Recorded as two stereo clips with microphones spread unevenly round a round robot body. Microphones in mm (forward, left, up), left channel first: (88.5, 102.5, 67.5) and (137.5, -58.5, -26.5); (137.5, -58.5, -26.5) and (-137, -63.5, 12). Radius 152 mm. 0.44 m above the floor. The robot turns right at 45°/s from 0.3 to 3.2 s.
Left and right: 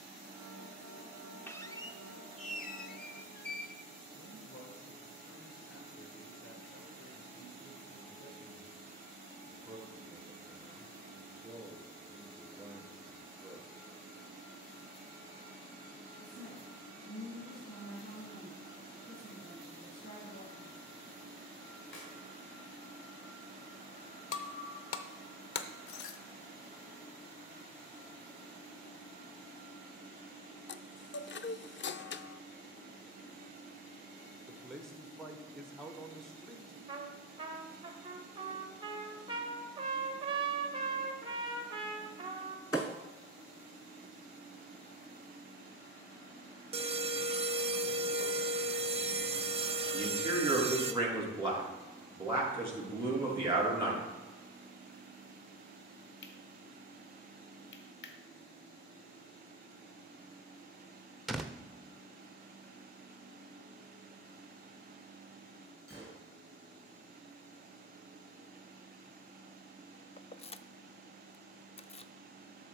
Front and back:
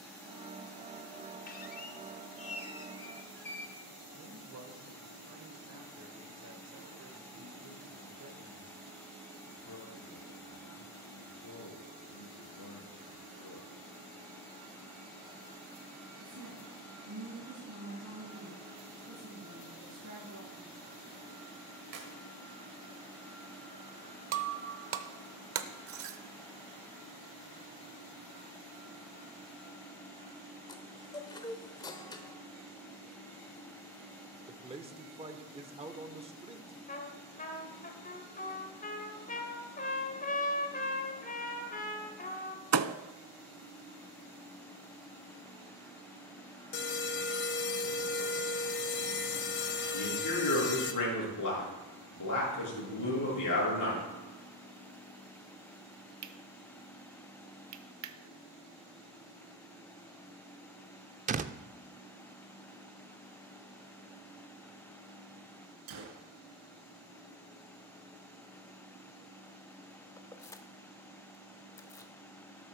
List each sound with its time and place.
1.5 s a squeak: 5° right, 1.0 m; by 3.8 s 75° left, 1.0 m
4.1 s a man speaking: 155° left, 2 m
9.5 s a man speaking: 5° right, 6 m
16.2 s a woman speaking: 140° left, 5 m
21.9 s a clap: 160° left, 1.9 m
24.3 s breaking glass: 135° left, 0.6 m
30.7 s a chime: 70° left, 0.6 m
34.5 s a man speaking: 115° right, 1.2 m
36.9 s a trumpet: 50° right, 1.7 m
42.7 s a thud: 160° left, 0.5 m
46.7 s an alarm: 40° right, 1.2 m
49.9 s a man speaking: 5° right, 7 m
56.2 s cutlery clinking: 160° left, 0.7 m
61.3 s a door slam: 120° right, 0.5 m
65.9 s a gunshot: 165° right, 1.7 m
70.2 s keys jangling: 20° left, 0.6 m